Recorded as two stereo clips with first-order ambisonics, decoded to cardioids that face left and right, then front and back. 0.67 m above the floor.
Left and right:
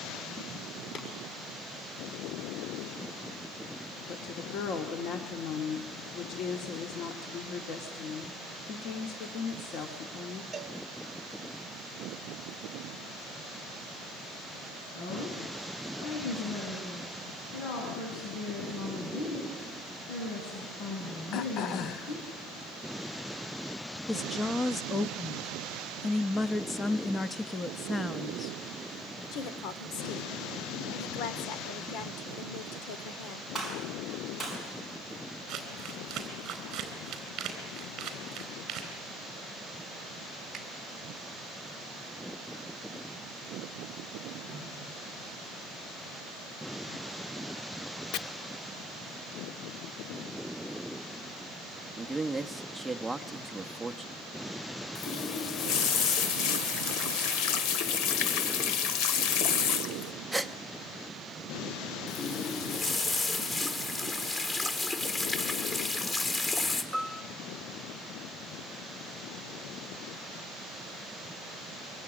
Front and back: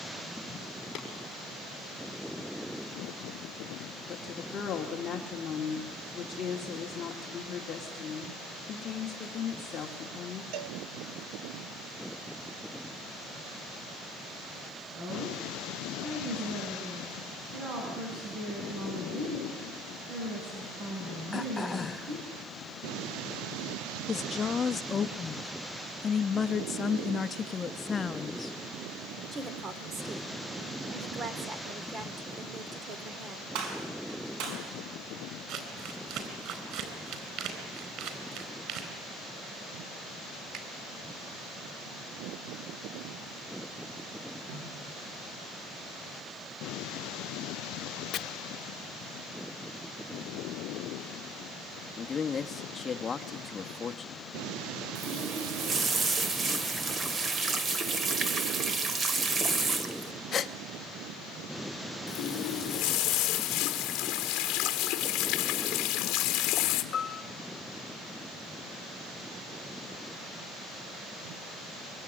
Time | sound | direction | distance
0.9 | tapping | 55° left | 6 m
4.1 | a woman speaking | 60° left | 2.0 m
10.5 | a cowbell | 165° right | 1.3 m
14.9 | a woman speaking | 120° left | 6 m
21.3 | throat clearing | 70° left | 0.7 m
24.1 | a woman speaking | 35° left | 0.7 m
29.3 | a woman speaking | 115° left | 1.6 m
33.5 | a gunshot | 175° left | 6 m
35.5 | crumpling | 145° right | 4 m
40.5 | a finger snap | 160° right | 2 m
44.5 | a snare drum | 160° right | 9.5 m
48.1 | chopping | 55° left | 0.6 m
52.0 | a man speaking | 10° right | 0.7 m
55.0 | a running tap | 115° left | 1.7 m
60.3 | a gasp | straight ahead | 0.6 m
62.1 | a running tap | 25° left | 1.4 m
66.9 | a piano | 5° right | 0.5 m